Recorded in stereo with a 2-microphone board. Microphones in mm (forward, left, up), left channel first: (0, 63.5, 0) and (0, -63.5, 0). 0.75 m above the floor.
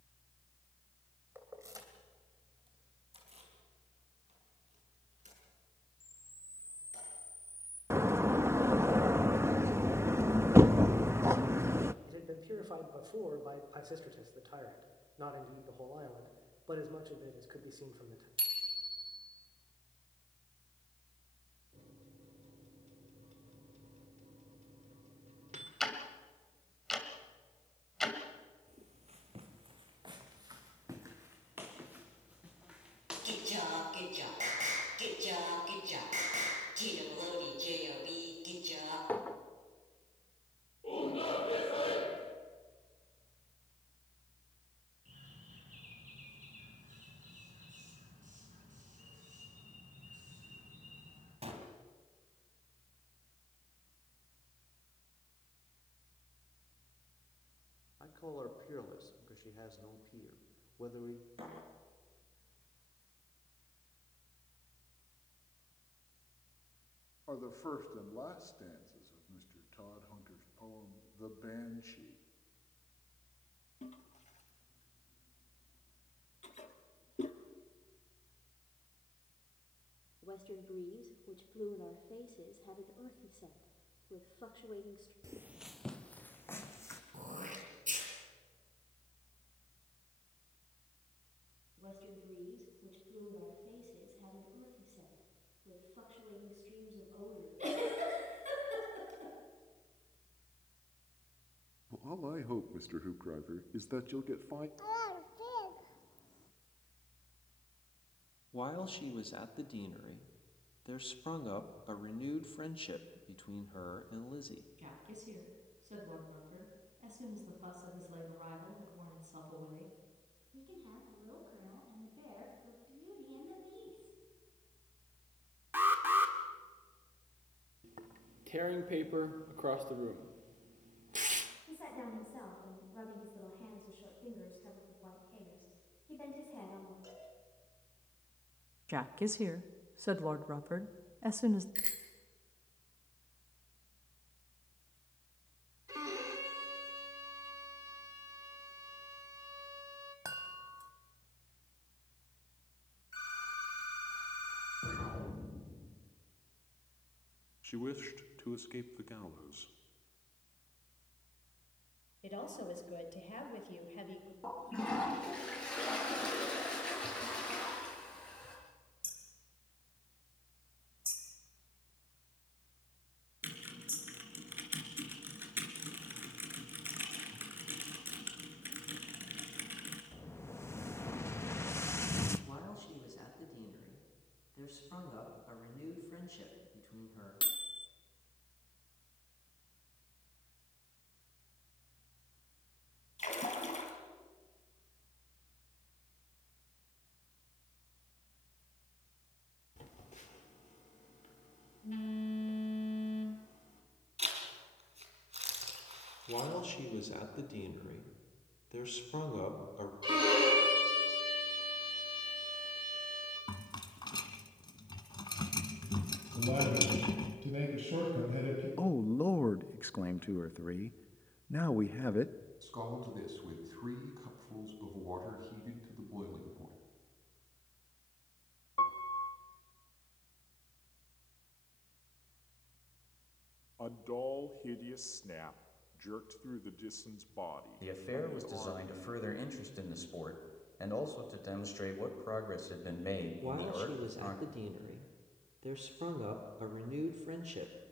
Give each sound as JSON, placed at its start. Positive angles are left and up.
{"t": 1.4, "sound": "keys jangling", "side_deg": -15, "distance_m": 3.0}
{"t": 6.0, "sound": "a camera shutter", "side_deg": -55, "distance_m": 5.0}
{"t": 7.9, "sound": "a door slam", "side_deg": -20, "distance_m": 0.6}
{"t": 12.1, "sound": "a man speaking", "side_deg": -35, "distance_m": 3.0}
{"t": 18.4, "sound": "a bicycle bell", "side_deg": -40, "distance_m": 3.5}
{"t": 21.7, "sound": "a microwave", "side_deg": -65, "distance_m": 2.5}
{"t": 25.8, "sound": "ticking", "side_deg": 5, "distance_m": 2.0}
{"t": 28.7, "sound": "footsteps", "side_deg": -65, "distance_m": 2.5}
{"t": 33.2, "sound": "singing", "side_deg": -75, "distance_m": 4.5}
{"t": 39.1, "sound": "a clink", "side_deg": 15, "distance_m": 1.5}
{"t": 40.8, "sound": "a shout", "side_deg": 50, "distance_m": 2.5}
{"t": 45.0, "sound": "a bird", "side_deg": -85, "distance_m": 6.5}
{"t": 51.4, "sound": "a gunshot", "side_deg": -55, "distance_m": 2.5}
{"t": 58.0, "sound": "a man speaking", "side_deg": 30, "distance_m": 2.0}
{"t": 61.4, "sound": "a thud", "side_deg": -45, "distance_m": 7.0}
{"t": 67.3, "sound": "a man speaking", "side_deg": 25, "distance_m": 1.8}
{"t": 73.8, "sound": "a toilet flushing", "side_deg": 65, "distance_m": 1.4}
{"t": 80.2, "sound": "a woman speaking", "side_deg": 35, "distance_m": 1.4}
{"t": 85.2, "sound": "footsteps", "side_deg": -25, "distance_m": 0.9}
{"t": 87.1, "sound": "throat clearing", "side_deg": -90, "distance_m": 4.0}
{"t": 91.8, "sound": "a woman speaking", "side_deg": -60, "distance_m": 7.0}
{"t": 97.6, "sound": "a giggle", "side_deg": -70, "distance_m": 6.0}
{"t": 101.9, "sound": "a man speaking", "side_deg": -20, "distance_m": 1.0}
{"t": 104.8, "sound": "a child speaking", "side_deg": 30, "distance_m": 0.7}
{"t": 108.5, "sound": "a man speaking", "side_deg": 45, "distance_m": 1.4}
{"t": 114.8, "sound": "a woman speaking", "side_deg": -70, "distance_m": 6.0}
{"t": 120.5, "sound": "a woman speaking", "side_deg": -40, "distance_m": 6.5}
{"t": 125.7, "sound": "an alarm", "side_deg": -15, "distance_m": 2.0}
{"t": 127.8, "sound": "tearing paper", "side_deg": -80, "distance_m": 1.0}
{"t": 131.7, "sound": "a woman speaking", "side_deg": 15, "distance_m": 5.0}
{"t": 137.0, "sound": "a cowbell", "side_deg": -25, "distance_m": 5.5}
{"t": 138.9, "sound": "a woman speaking", "side_deg": -20, "distance_m": 0.9}
{"t": 141.8, "sound": "a bicycle bell", "side_deg": -5, "distance_m": 2.5}
{"t": 145.9, "sound": "a violin", "side_deg": -25, "distance_m": 1.8}
{"t": 150.2, "sound": "a chime", "side_deg": -25, "distance_m": 1.4}
{"t": 153.1, "sound": "a phone ringing", "side_deg": 35, "distance_m": 7.0}
{"t": 154.8, "sound": "an explosion", "side_deg": 15, "distance_m": 6.5}
{"t": 157.6, "sound": "a man speaking", "side_deg": 20, "distance_m": 1.3}
{"t": 162.2, "sound": "a woman speaking", "side_deg": 75, "distance_m": 3.5}
{"t": 164.4, "sound": "a toilet flushing", "side_deg": 5, "distance_m": 7.5}
{"t": 169.0, "sound": "hammering", "side_deg": -45, "distance_m": 3.0}
{"t": 173.4, "sound": "typing on a keyboard", "side_deg": -15, "distance_m": 2.5}
{"t": 180.1, "sound": "an explosion", "side_deg": 20, "distance_m": 0.8}
{"t": 182.4, "sound": "a man speaking", "side_deg": 25, "distance_m": 7.5}
{"t": 187.4, "sound": "a microwave", "side_deg": 40, "distance_m": 0.5}
{"t": 193.2, "sound": "a splash", "side_deg": 70, "distance_m": 3.0}
{"t": 199.8, "sound": "a phone buzzing", "side_deg": 70, "distance_m": 3.0}
{"t": 204.2, "sound": "a zipper", "side_deg": -55, "distance_m": 3.0}
{"t": 206.3, "sound": "a man speaking", "side_deg": 70, "distance_m": 3.0}
{"t": 210.0, "sound": "a violin", "side_deg": -40, "distance_m": 7.0}
{"t": 213.5, "sound": "a rattle", "side_deg": 35, "distance_m": 1.5}
{"t": 216.3, "sound": "a man speaking", "side_deg": -60, "distance_m": 4.0}
{"t": 218.8, "sound": "a man speaking", "side_deg": 15, "distance_m": 0.7}
{"t": 222.6, "sound": "a man speaking", "side_deg": -30, "distance_m": 4.5}
{"t": 228.8, "sound": "a piano", "side_deg": 40, "distance_m": 1.4}
{"t": 233.8, "sound": "a man speaking", "side_deg": 20, "distance_m": 1.0}
{"t": 237.8, "sound": "a man speaking", "side_deg": 25, "distance_m": 3.0}
{"t": 243.4, "sound": "a man speaking", "side_deg": -60, "distance_m": 1.7}